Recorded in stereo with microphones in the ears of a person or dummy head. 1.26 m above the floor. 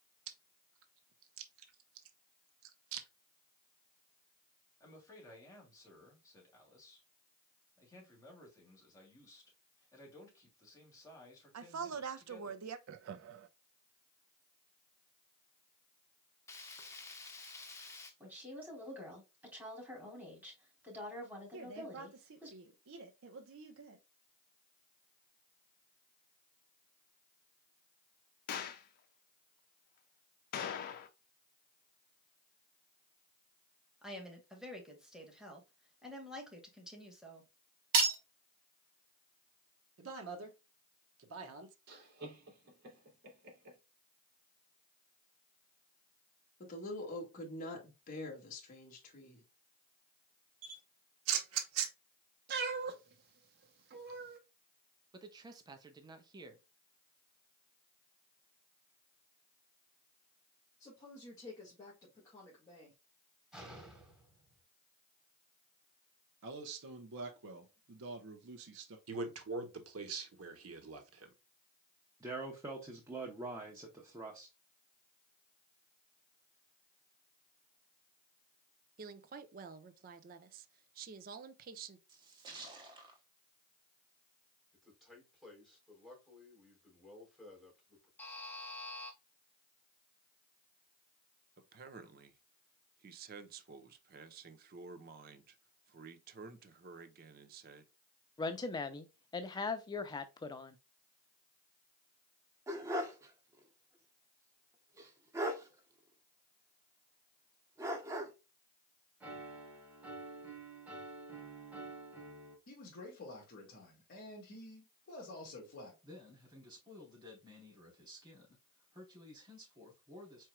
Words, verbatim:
"I'm afraid I am, sir," said Alice. "I can't remember things as I used, and I don't keep the same size for ten I followed afterward together. the... When she was a little girl, a child of her own age, the daughter of one of the Here, nobility... Here, they brought the soup was... for you. Eat it. It will do you good. I am in a very good state of health, and am likely to continue so. Goodbye, Mother. Goodbye, Hans. But the little oak could not bear the strange tree. But the trespasser did not hear. Suppose you take us back to Peconic Bay. Alice Stone Blackwell, the daughter of Lucy Stone. He went toward the place where he had left him. Darrow felt his blood rise at the thrust. Feeling quite well, replied Levis. She is all impatience. It's a tight place, but luckily we've been well fed up to the... Apparently, he sensed what was passing through her mind, for he turned to her again and said, "Run to Mammy and have your hat put on." He was grateful after a time, and he was also flat. Then, having despoiled the dead man-eater of his skin, Hercules henceforth wore this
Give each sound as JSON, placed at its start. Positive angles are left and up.
{"t": 0.3, "sound": "chewing", "side_deg": -80, "distance_m": 0.9}
{"t": 4.8, "sound": "a man speaking", "side_deg": 20, "distance_m": 3.0}
{"t": 11.5, "sound": "a woman speaking", "side_deg": -75, "distance_m": 0.7}
{"t": 12.9, "sound": "laughter", "side_deg": -55, "distance_m": 0.5}
{"t": 16.5, "sound": "frying", "side_deg": 15, "distance_m": 0.7}
{"t": 18.2, "sound": "a woman speaking", "side_deg": -10, "distance_m": 4.0}
{"t": 21.5, "sound": "a woman speaking", "side_deg": -80, "distance_m": 0.8}
{"t": 28.5, "sound": "a gunshot", "side_deg": 45, "distance_m": 0.6}
{"t": 34.0, "sound": "a woman speaking", "side_deg": -5, "distance_m": 1.8}
{"t": 37.9, "sound": "breaking glass", "side_deg": -50, "distance_m": 3.0}
{"t": 40.0, "sound": "a man speaking", "side_deg": -75, "distance_m": 1.2}
{"t": 41.9, "sound": "laughter", "side_deg": -55, "distance_m": 2.5}
{"t": 46.6, "sound": "a woman speaking", "side_deg": 45, "distance_m": 1.9}
{"t": 50.6, "sound": "a camera shutter", "side_deg": -85, "distance_m": 1.3}
{"t": 52.5, "sound": "a cat meowing", "side_deg": -55, "distance_m": 1.0}
{"t": 55.1, "sound": "a man speaking", "side_deg": -25, "distance_m": 0.8}
{"t": 60.8, "sound": "a woman speaking", "side_deg": 20, "distance_m": 1.9}
{"t": 63.5, "sound": "an explosion", "side_deg": -5, "distance_m": 4.0}
{"t": 66.4, "sound": "a man speaking", "side_deg": -70, "distance_m": 0.9}
{"t": 69.1, "sound": "a man speaking", "side_deg": -70, "distance_m": 1.3}
{"t": 72.2, "sound": "a man speaking", "side_deg": -15, "distance_m": 0.8}
{"t": 79.0, "sound": "a woman speaking", "side_deg": -50, "distance_m": 0.6}
{"t": 82.1, "sound": "a splash", "side_deg": -25, "distance_m": 1.0}
{"t": 84.7, "sound": "a man speaking", "side_deg": 0, "distance_m": 3.5}
{"t": 88.2, "sound": "a buzzer", "side_deg": 10, "distance_m": 1.6}
{"t": 91.6, "sound": "a man speaking", "side_deg": -50, "distance_m": 0.7}
{"t": 98.4, "sound": "a woman speaking", "side_deg": 20, "distance_m": 0.6}
{"t": 102.7, "sound": "a dog barking", "side_deg": -15, "distance_m": 1.3}
{"t": 109.2, "sound": "a piano", "side_deg": -5, "distance_m": 3.0}
{"t": 112.7, "sound": "a man speaking", "side_deg": 50, "distance_m": 2.0}
{"t": 116.0, "sound": "a man speaking", "side_deg": -20, "distance_m": 3.5}